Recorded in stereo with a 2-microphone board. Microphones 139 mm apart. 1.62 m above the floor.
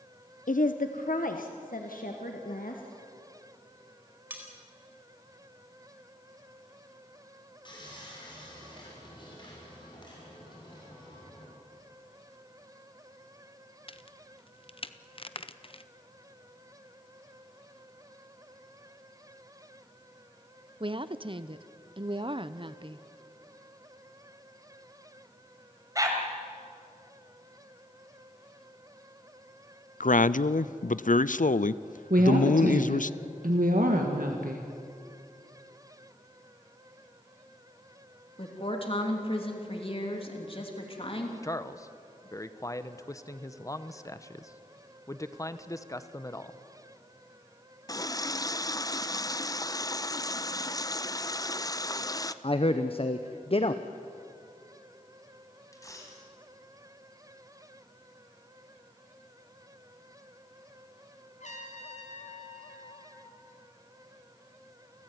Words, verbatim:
"It is the Christ," said a shepherd at last. We have attained it, and we are unhappy. Gradually, but very slowly, we the moon is rest- and we are unhappy. With poor Tom in prison for years and just for trying. Charles, very quiet and twisting his long mustaches, would decline to discuss them at all. I heard him say, "Get up."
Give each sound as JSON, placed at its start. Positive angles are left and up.
{"t": 0.5, "sound": "a woman speaking", "side_deg": 70, "distance_m": 0.9}
{"t": 4.3, "sound": "cutlery clinking", "side_deg": -15, "distance_m": 4.5}
{"t": 7.7, "sound": "sawing", "side_deg": 35, "distance_m": 6.5}
{"t": 13.9, "sound": "a crack", "side_deg": 40, "distance_m": 0.7}
{"t": 20.8, "sound": "a woman speaking", "side_deg": -40, "distance_m": 0.6}
{"t": 25.9, "sound": "a dog barking", "side_deg": -25, "distance_m": 3.0}
{"t": 30.0, "sound": "a man speaking", "side_deg": 70, "distance_m": 0.5}
{"t": 32.1, "sound": "a woman speaking", "side_deg": -85, "distance_m": 1.9}
{"t": 38.4, "sound": "a woman speaking", "side_deg": 40, "distance_m": 3.0}
{"t": 41.4, "sound": "a man speaking", "side_deg": 25, "distance_m": 0.8}
{"t": 47.9, "sound": "a running tap", "side_deg": 25, "distance_m": 0.6}
{"t": 52.4, "sound": "a man speaking", "side_deg": 45, "distance_m": 0.8}
{"t": 55.7, "sound": "a dropped coin", "side_deg": 25, "distance_m": 3.5}
{"t": 61.4, "sound": "a trumpet", "side_deg": 55, "distance_m": 3.5}